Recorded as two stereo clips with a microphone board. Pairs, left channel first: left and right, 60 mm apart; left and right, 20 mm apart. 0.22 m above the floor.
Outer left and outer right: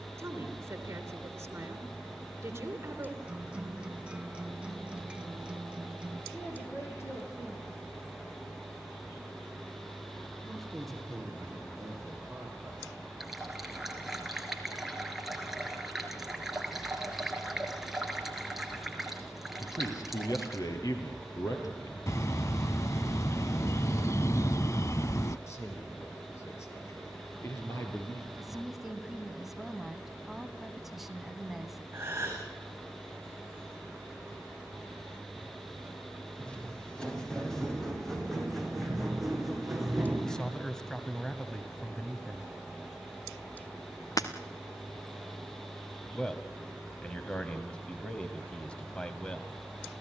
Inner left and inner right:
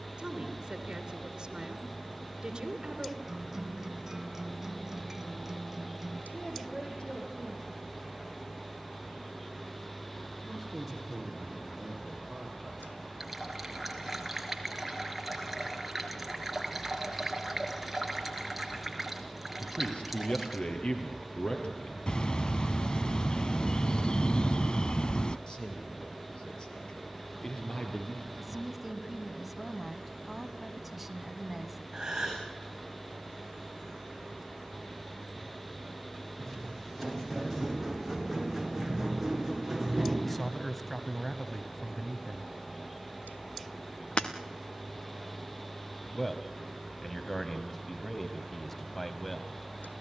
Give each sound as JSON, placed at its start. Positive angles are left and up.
{"t": 0.2, "sound": "a woman speaking", "side_deg": -40, "distance_m": 3.5}
{"t": 3.3, "sound": "a guitar", "side_deg": -20, "distance_m": 1.2}
{"t": 6.3, "sound": "a woman speaking", "side_deg": 40, "distance_m": 8.0}
{"t": 10.4, "sound": "a man speaking", "side_deg": 0, "distance_m": 9.0}
{"t": 13.2, "sound": "a running tap", "side_deg": -5, "distance_m": 2.5}
{"t": 19.6, "sound": "a man speaking", "side_deg": 75, "distance_m": 4.0}
{"t": 22.1, "sound": "a bird", "side_deg": 55, "distance_m": 0.5}
{"t": 25.5, "sound": "a man speaking", "side_deg": 50, "distance_m": 4.5}
{"t": 28.4, "sound": "a woman speaking", "side_deg": -5, "distance_m": 1.4}
{"t": 31.9, "sound": "a gasp", "side_deg": -35, "distance_m": 7.5}
{"t": 36.4, "sound": "footsteps", "side_deg": 15, "distance_m": 5.0}
{"t": 40.2, "sound": "a man speaking", "side_deg": 10, "distance_m": 1.3}
{"t": 44.2, "sound": "breaking glass", "side_deg": 65, "distance_m": 2.0}
{"t": 46.1, "sound": "a man speaking", "side_deg": 15, "distance_m": 1.2}